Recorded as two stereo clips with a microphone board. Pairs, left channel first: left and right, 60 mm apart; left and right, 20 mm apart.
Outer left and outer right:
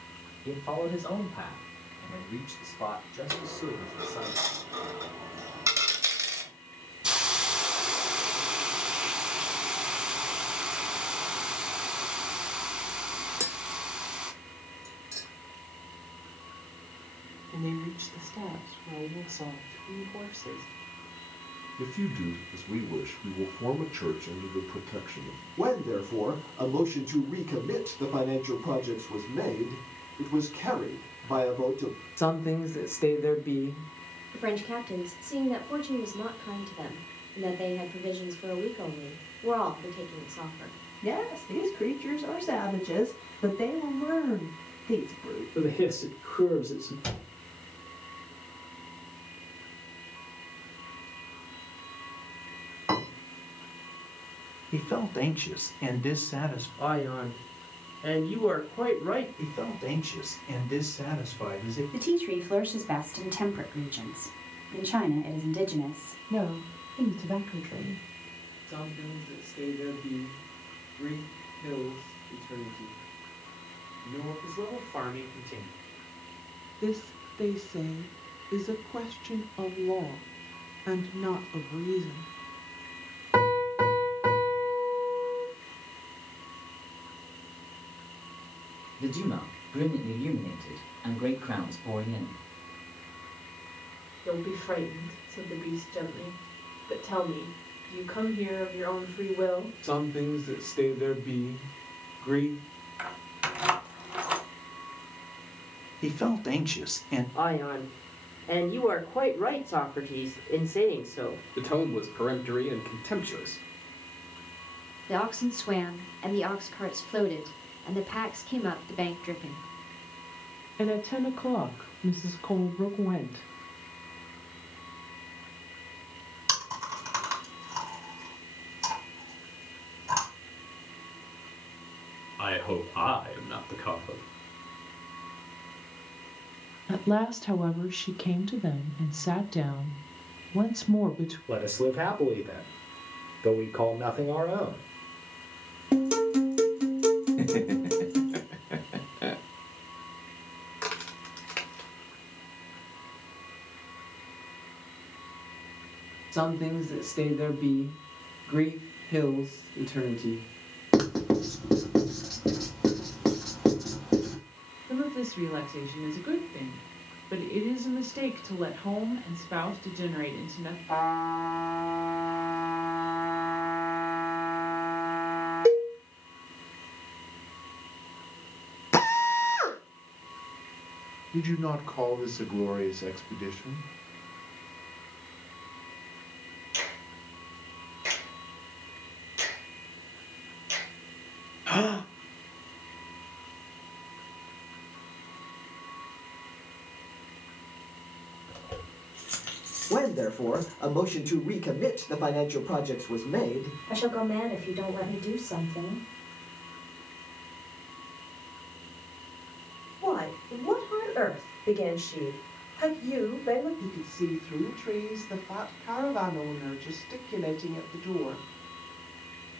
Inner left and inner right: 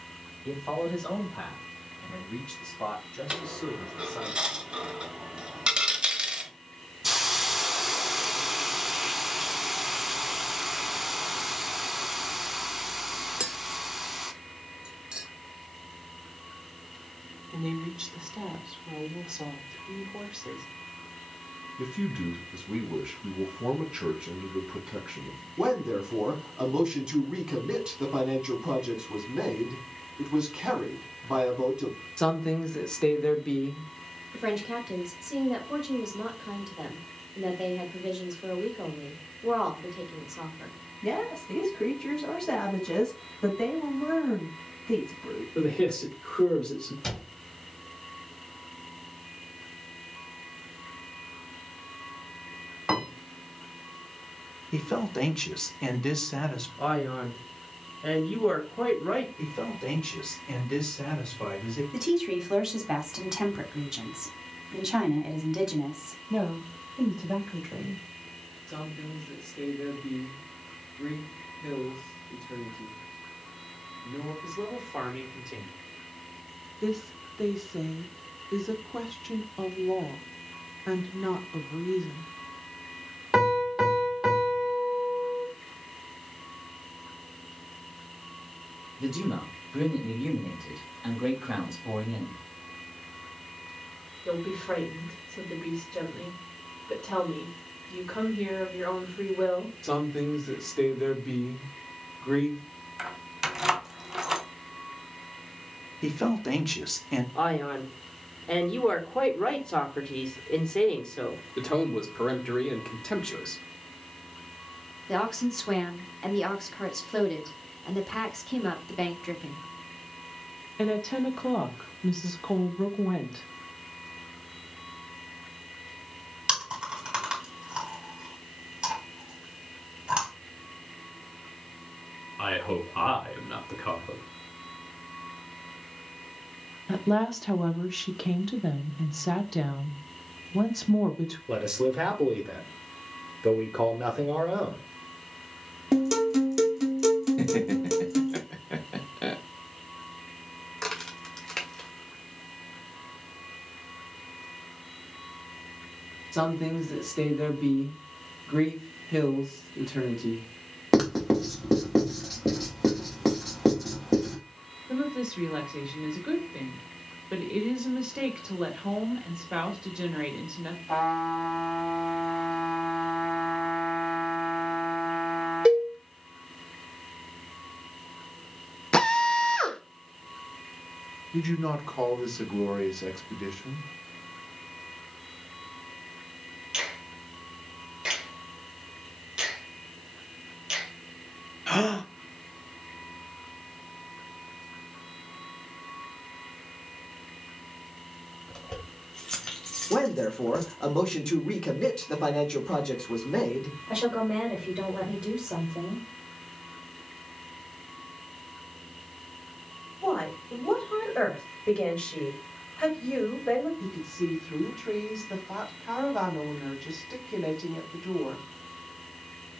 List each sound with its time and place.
0.5 s a man speaking: 15° left (ahead or behind), 1.5 m; by 4.3 s 65° left (ahead or behind), 3 m
3.3 s a dropped coin: 50° right (ahead or behind), 0.9 m
7.0 s a hiss: 15° right (ahead or behind), 0.6 m
13.4 s tapping: 45° right (ahead or behind), 1.0 m
17.5 s a woman speaking: 40° right (ahead or behind), 1.0 m
21.8 s a man speaking: 55° right (ahead or behind), 3 m
25.6 s a man speaking: 40° right (ahead or behind), 1.5 m
32.2 s a man speaking: 40° left (ahead or behind), 0.8 m
34.3 s a woman speaking: 20° right (ahead or behind), 1.7 m
41.0 s a woman speaking: 30° left (ahead or behind), 2.5 m
45.5 s a man speaking: 45° left (ahead or behind), 1.9 m
47.0 s a cupboard door: 20° left (ahead or behind), 1.9 m
52.9 s a piano: 50° right (ahead or behind), 1.4 m
54.7 s a man speaking: 30° left (ahead or behind), 0.8 m
56.8 s a man speaking: 25° left (ahead or behind), 2 m
59.4 s a man speaking: 50° left (ahead or behind), 3 m
61.9 s a woman speaking: 25° right (ahead or behind), 1.1 m
66.3 s a woman speaking: 25° right (ahead or behind), 1.6 m
68.7 s a man speaking: 30° left (ahead or behind), 3 m
74.4 s a man speaking: 25° right (ahead or behind), 1.5 m
76.8 s a woman speaking: 5° left (ahead or behind), 0.8 m
83.3 s a piano: 40° right (ahead or behind), 1.6 m
89.0 s a man speaking: 25° right (ahead or behind), 2.0 m
94.2 s a woman speaking: 35° left (ahead or behind), 3 m
99.8 s a man speaking: 15° left (ahead or behind), 1.5 m
103.0 s keys jangling: 20° right (ahead or behind), 0.8 m
106.0 s a man speaking: 10° left (ahead or behind), 0.8 m
107.3 s a man speaking: 45° left (ahead or behind), 1.2 m
111.6 s a man speaking: 35° left (ahead or behind), 1.3 m
115.1 s a woman speaking: 20° left (ahead or behind), 1.0 m
120.8 s a woman speaking: 30° left (ahead or behind), 0.9 m
126.5 s chewing: 50° right (ahead or behind), 2.5 m
132.4 s a man speaking: 15° left (ahead or behind), 1.7 m
136.9 s a woman speaking: 10° left (ahead or behind), 0.7 m
141.5 s a man speaking: 30° right (ahead or behind), 0.9 m
145.9 s a guitar: 15° right (ahead or behind), 0.8 m
147.4 s laughter: 35° left (ahead or behind), 0.8 m
150.8 s a crack: 25° left (ahead or behind), 1.4 m
156.3 s a man speaking: 5° right (ahead or behind), 1.2 m
160.9 s writing: 5° left (ahead or behind), 1.3 m
164.9 s a woman speaking: 40° right (ahead or behind), 1.4 m
170.9 s a trumpet: 55° left (ahead or behind), 3.5 m
175.7 s a cowbell: 50° right (ahead or behind), 0.7 m
178.9 s a drill: 45° left (ahead or behind), 0.6 m
181.3 s a man speaking: 15° left (ahead or behind), 0.9 m
186.7 s a finger snap: 45° right (ahead or behind), 1.8 m
191.7 s a gasp: 20° left (ahead or behind), 0.6 m
198.5 s keys jangling: 30° left (ahead or behind), 1.7 m
199.9 s a man speaking: 40° left (ahead or behind), 1.5 m
203.9 s a woman speaking: 45° right (ahead or behind), 1.8 m
210.0 s a woman speaking: 65° left (ahead or behind), 2 m
213.8 s a woman speaking: 15° left (ahead or behind), 1.5 m